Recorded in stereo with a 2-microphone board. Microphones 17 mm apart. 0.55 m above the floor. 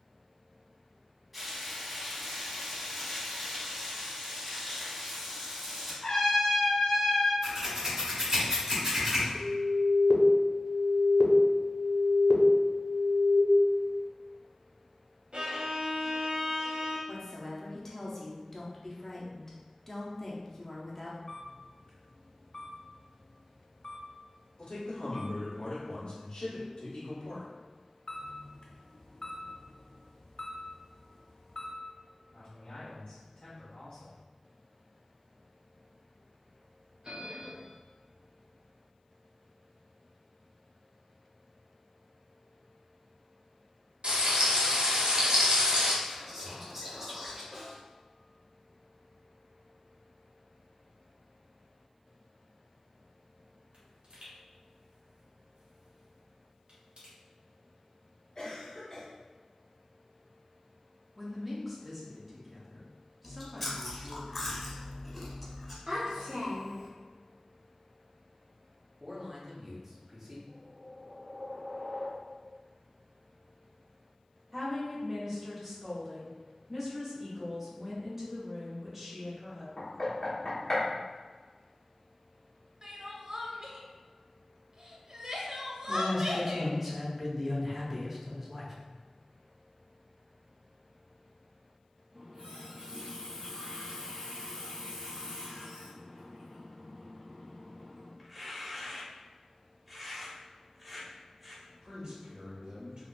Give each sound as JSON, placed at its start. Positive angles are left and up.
{"t": 1.3, "sound": "frying", "side_deg": -5, "distance_m": 1.1}
{"t": 6.0, "sound": "a trumpet", "side_deg": 50, "distance_m": 1.5}
{"t": 7.4, "sound": "scissors", "side_deg": -25, "distance_m": 1.2}
{"t": 9.3, "sound": "an alarm", "side_deg": 5, "distance_m": 0.6}
{"t": 15.3, "sound": "a violin", "side_deg": -70, "distance_m": 0.6}
{"t": 17.1, "sound": "a woman speaking", "side_deg": 20, "distance_m": 0.6}
{"t": 21.3, "sound": "a camera shutter", "side_deg": 55, "distance_m": 1.4}
{"t": 24.6, "sound": "a man speaking", "side_deg": 60, "distance_m": 1.2}
{"t": 28.1, "sound": "a camera shutter", "side_deg": 45, "distance_m": 0.6}
{"t": 32.3, "sound": "a man speaking", "side_deg": 60, "distance_m": 1.3}
{"t": 37.0, "sound": "a bell", "side_deg": -60, "distance_m": 1.9}
{"t": 44.0, "sound": "frying", "side_deg": -80, "distance_m": 0.8}
{"t": 46.0, "sound": "whispering", "side_deg": -15, "distance_m": 0.8}
{"t": 47.5, "sound": "a snare drum", "side_deg": -15, "distance_m": 1.3}
{"t": 53.7, "sound": "a pop", "side_deg": -70, "distance_m": 1.3}
{"t": 58.4, "sound": "a cough", "side_deg": 30, "distance_m": 0.9}
{"t": 61.2, "sound": "a woman speaking", "side_deg": 0, "distance_m": 0.7}
{"t": 63.2, "sound": "chewing", "side_deg": -5, "distance_m": 0.7}
{"t": 65.9, "sound": "a child speaking", "side_deg": -50, "distance_m": 0.6}
{"t": 69.0, "sound": "a man speaking", "side_deg": -25, "distance_m": 0.7}
{"t": 70.5, "sound": "a whoosh", "side_deg": -55, "distance_m": 1.9}
{"t": 74.5, "sound": "a woman speaking", "side_deg": -10, "distance_m": 1.1}
{"t": 79.8, "sound": "knocking", "side_deg": 20, "distance_m": 1.1}
{"t": 82.8, "sound": "crying", "side_deg": -45, "distance_m": 0.5}
{"t": 85.9, "sound": "a man speaking", "side_deg": -15, "distance_m": 0.7}
{"t": 92.1, "sound": "a running tap", "side_deg": -70, "distance_m": 1.8}
{"t": 98.2, "sound": "tearing paper", "side_deg": -5, "distance_m": 0.6}
{"t": 101.7, "sound": "a man speaking", "side_deg": -55, "distance_m": 1.4}